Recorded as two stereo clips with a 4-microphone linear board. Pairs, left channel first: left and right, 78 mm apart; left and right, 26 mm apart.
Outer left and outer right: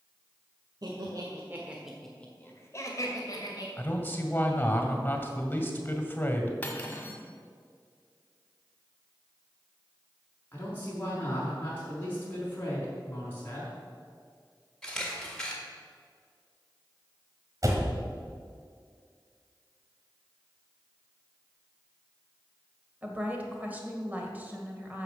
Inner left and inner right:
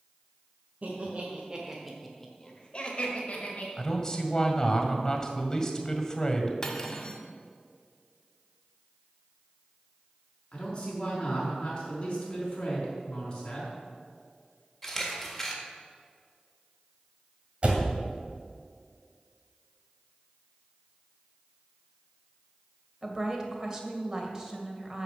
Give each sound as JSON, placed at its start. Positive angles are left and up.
{"t": 0.8, "sound": "laughter", "side_deg": -55, "distance_m": 1.8}
{"t": 3.8, "sound": "a man speaking", "side_deg": 20, "distance_m": 2.0}
{"t": 6.6, "sound": "cutlery clinking", "side_deg": 20, "distance_m": 1.6}
{"t": 10.5, "sound": "a man speaking", "side_deg": 25, "distance_m": 4.5}
{"t": 14.8, "sound": "a camera shutter", "side_deg": 10, "distance_m": 1.8}
{"t": 17.6, "sound": "a door slam", "side_deg": -40, "distance_m": 1.8}
{"t": 23.0, "sound": "a woman speaking", "side_deg": -20, "distance_m": 2.0}